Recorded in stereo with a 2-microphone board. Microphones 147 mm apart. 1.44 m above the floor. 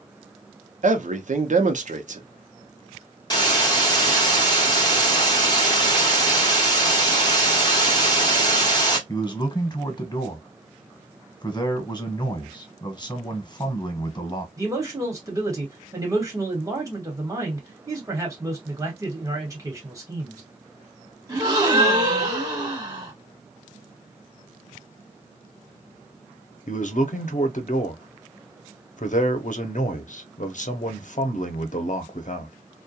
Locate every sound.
0.8 s a man speaking: 60° right (ahead or behind), 0.6 m
3.3 s a hiss: 30° left (ahead or behind), 1.0 m
9.1 s a man speaking: 30° left (ahead or behind), 0.9 m
14.6 s a man speaking: 20° right (ahead or behind), 1.3 m
21.3 s a gasp: 25° right (ahead or behind), 1.2 m
26.7 s a man speaking: 60° left (ahead or behind), 0.6 m